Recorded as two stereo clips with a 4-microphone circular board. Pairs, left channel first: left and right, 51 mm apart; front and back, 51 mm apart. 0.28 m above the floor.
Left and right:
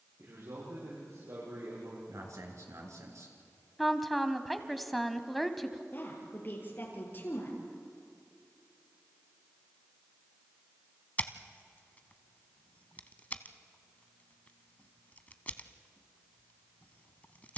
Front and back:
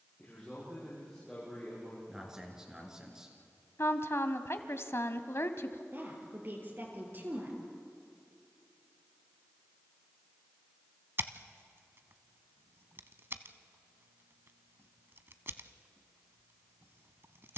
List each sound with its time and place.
0.2 s a man speaking: 80° right, 9 m; by 2.0 s 85° right, 7.5 m
2.1 s a man speaking: 100° right, 4 m
3.8 s a woman speaking: straight ahead, 1.4 m
5.9 s a woman speaking: 135° left, 5.5 m
11.2 s scissors: 145° left, 0.9 m